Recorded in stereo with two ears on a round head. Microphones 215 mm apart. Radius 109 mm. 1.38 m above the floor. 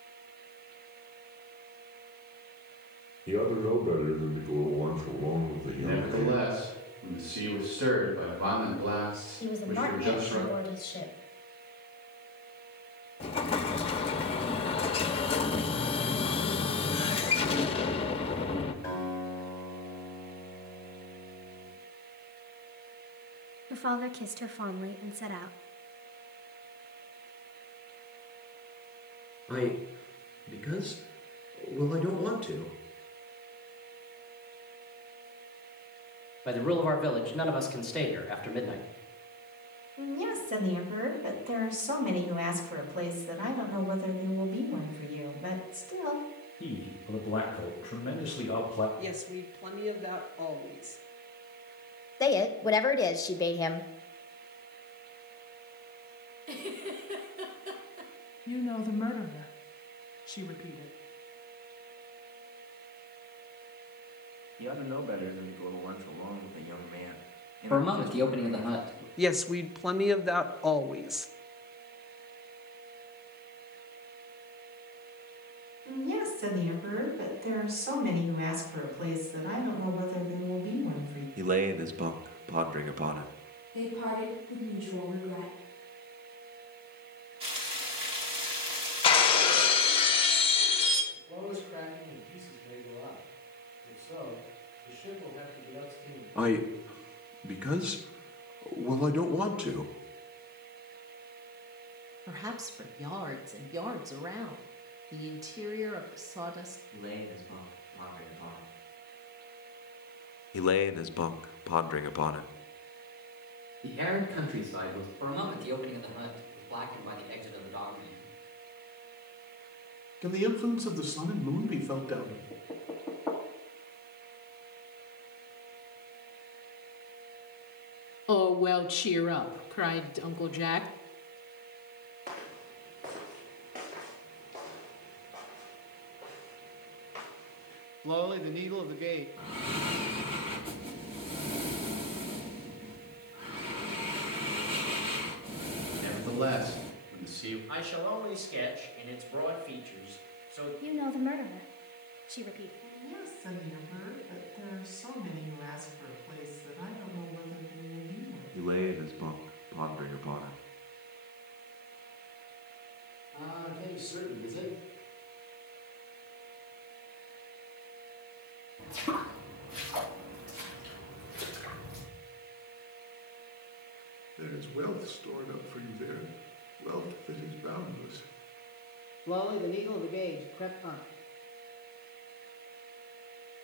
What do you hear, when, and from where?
3.3 s a man speaking: 30° right (ahead or behind), 3 m
5.8 s a man speaking: 60° right (ahead or behind), 3 m
9.4 s a woman speaking: 20° left (ahead or behind), 3.5 m
13.2 s an explosion: 25° left (ahead or behind), 0.9 m
18.8 s a guitar: 15° left (ahead or behind), 5.5 m
23.7 s a woman speaking: 45° right (ahead or behind), 0.7 m
29.5 s a man speaking: 5° right (ahead or behind), 3.5 m
36.5 s a man speaking: centre (ahead or behind), 3 m
40.0 s a woman speaking: 35° right (ahead or behind), 3 m
46.6 s a man speaking: 30° left (ahead or behind), 2 m
49.0 s a woman speaking: 30° right (ahead or behind), 2 m
52.2 s a woman speaking: 15° left (ahead or behind), 1.0 m
56.5 s a giggle: 35° right (ahead or behind), 1.7 m
58.5 s a woman speaking: 20° left (ahead or behind), 1.3 m
64.6 s a man speaking: 80° right, 1.8 m
67.7 s a man speaking: centre (ahead or behind), 1.3 m
69.2 s a woman speaking: centre (ahead or behind), 0.8 m
75.8 s a woman speaking: 45° right (ahead or behind), 4.5 m
81.4 s a man speaking: 30° right (ahead or behind), 0.8 m
83.7 s a woman speaking: 85° right, 4.5 m
87.4 s frying: 25° right (ahead or behind), 1.7 m
89.0 s breaking glass: 20° left (ahead or behind), 1.1 m
91.1 s a man speaking: 30° right (ahead or behind), 6 m
96.3 s a man speaking: 5° right (ahead or behind), 1.0 m
102.3 s a woman speaking: 15° right (ahead or behind), 1.0 m
106.9 s a man speaking: 70° right (ahead or behind), 5 m
110.5 s a man speaking: 65° left (ahead or behind), 0.7 m
113.8 s a man speaking: 75° right (ahead or behind), 2.5 m
115.2 s a man speaking: 50° right (ahead or behind), 3.5 m
120.2 s a man speaking: 10° right (ahead or behind), 2 m
122.5 s knocking: centre (ahead or behind), 1.8 m
128.3 s a woman speaking: 55° left (ahead or behind), 0.7 m
132.3 s footsteps: 45° right (ahead or behind), 4.5 m; by 137.8 s 30° right (ahead or behind), 9 m
138.0 s a man speaking: 60° right (ahead or behind), 0.8 m
139.4 s breathing: 25° right (ahead or behind), 1.7 m
145.9 s a man speaking: 70° right (ahead or behind), 3 m
147.7 s a man speaking: 85° right, 3.5 m
150.8 s a woman speaking: 35° right (ahead or behind), 1.3 m
152.8 s a woman speaking: 20° right (ahead or behind), 6.5 m
158.5 s a man speaking: 70° right (ahead or behind), 0.9 m
163.3 s a man speaking: 40° right (ahead or behind), 5.5 m
168.8 s footsteps: 10° right (ahead or behind), 4.5 m; by 172.0 s 50° right (ahead or behind), 6 m
174.4 s a man speaking: 65° right (ahead or behind), 1.8 m
179.3 s a man speaking: 25° left (ahead or behind), 1.1 m